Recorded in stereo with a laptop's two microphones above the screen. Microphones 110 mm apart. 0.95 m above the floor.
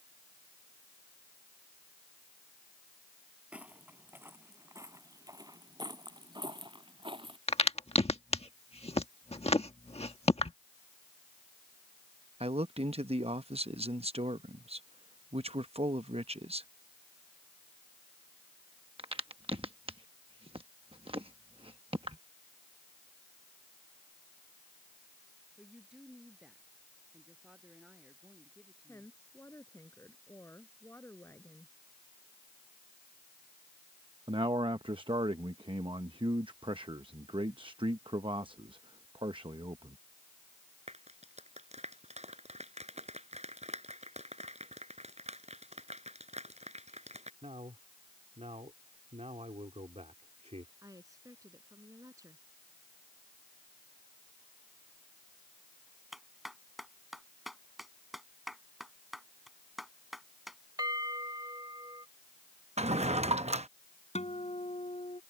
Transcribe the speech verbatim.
I looked into the offices and storerooms, which were full of riches. So you do need that, and your father and I are going to give it to you. Hence, water tankard, or water wagon. An hour after starting, we came on huge pressures and great street crevasses, partially open. Now, now, now I will go back, Chief. I expected it from your letter.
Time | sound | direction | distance
3.5 | footsteps | 10° right (ahead or behind) | ?
7.5 | a crack | 65° left (ahead or behind) | ?
12.4 | a man speaking | 65° right (ahead or behind) | ?
19.0 | a crack | 55° right (ahead or behind) | ?
25.6 | a woman speaking | 5° right (ahead or behind) | ?
28.9 | a woman speaking | 25° left (ahead or behind) | ?
34.3 | a man speaking | 50° right (ahead or behind) | ?
40.9 | a clap | 80° right | ?
47.4 | a man speaking | 75° right (ahead or behind) | ?
50.8 | a woman speaking | 30° right (ahead or behind) | ?
56.1 | a clap | centre (ahead or behind) | ?
60.8 | a bell | 35° right (ahead or behind) | ?
62.8 | a drawer | 80° right | ?
64.2 | a guitar | 85° left | ?